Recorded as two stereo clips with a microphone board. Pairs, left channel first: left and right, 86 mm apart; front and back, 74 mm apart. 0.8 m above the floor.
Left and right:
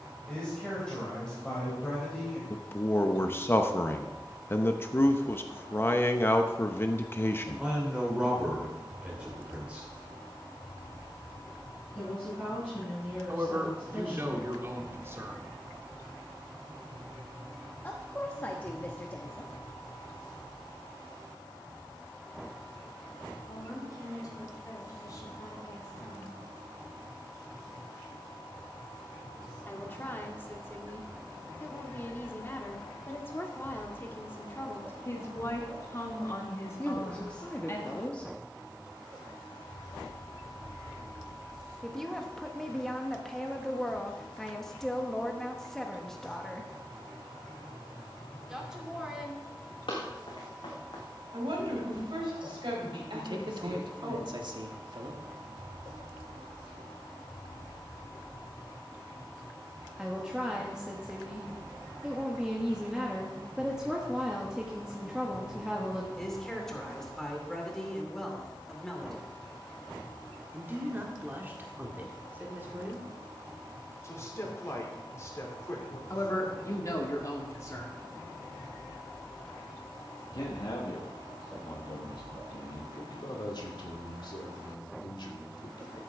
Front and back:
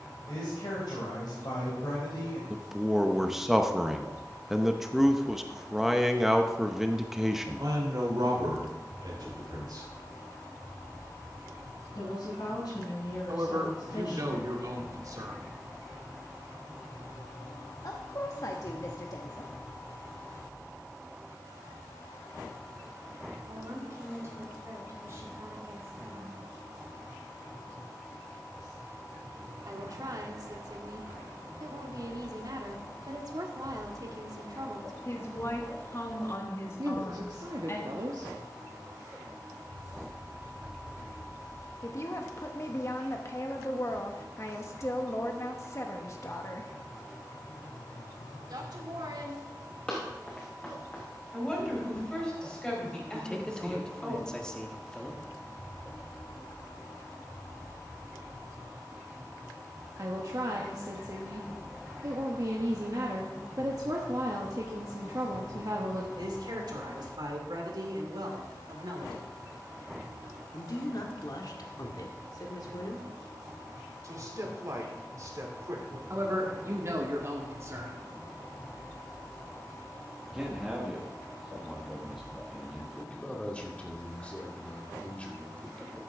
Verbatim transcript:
It is characterized by brevity. The poor were suffering, and the truth was crying out for vindication. I am no robber, answered the prince. However, you know your own concern. Of course I do, Mister Denzel. I will try, said Sidney. It won't be an easy matter, but it's worthwhile taking some trouble. His wife hung on his arm. You look excited, fellows. If you have put me beyond the pale of the world, I am still Lord Mount Severn's daughter. Doctor Warren. I wonder who first discovered the efficacy. Take the time of poets, I see, Philip. I will try, said Sidney. It won't be an easy matter, but it's worthwhile taking some trouble to have a look. It is characterized by brevity and wealth of melody. And do you not blush to pump it, said Miss William. So step light and step quick. However, you know your own concern. Can't have you, someone told Miss Buckingham. Think about ascertaining exactly how much you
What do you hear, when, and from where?
0.3 s a man speaking: 10° left, 3.5 m
2.5 s a man speaking: 100° left, 0.7 m
7.6 s a man speaking: 165° right, 2.5 m
11.9 s a woman speaking: 5° left, 6 m
13.3 s a man speaking: 150° right, 1.6 m
17.8 s a woman speaking: 25° left, 0.9 m
23.5 s a woman speaking: 135° left, 3 m
29.7 s a woman speaking: 155° left, 1.6 m
35.0 s a woman speaking: 40° left, 1.5 m
36.8 s a woman speaking: 165° left, 1.1 m
41.8 s a woman speaking: 10° left, 1.1 m
48.5 s a woman speaking: 170° right, 2.5 m
49.9 s running footsteps: 70° left, 4 m; by 51.0 s 60° left, 4 m
51.3 s a woman speaking: 80° right, 4.5 m
53.1 s a man speaking: 80° right, 1.5 m
60.0 s a woman speaking: 170° right, 1.2 m
66.2 s a man speaking: 175° left, 2.5 m
70.5 s a man speaking: 25° right, 1.7 m
74.0 s a man speaking: 145° left, 2.5 m
76.1 s a man speaking: 140° left, 2 m
80.3 s a man speaking: 95° left, 1.5 m
83.0 s a man speaking: 70° left, 2.5 m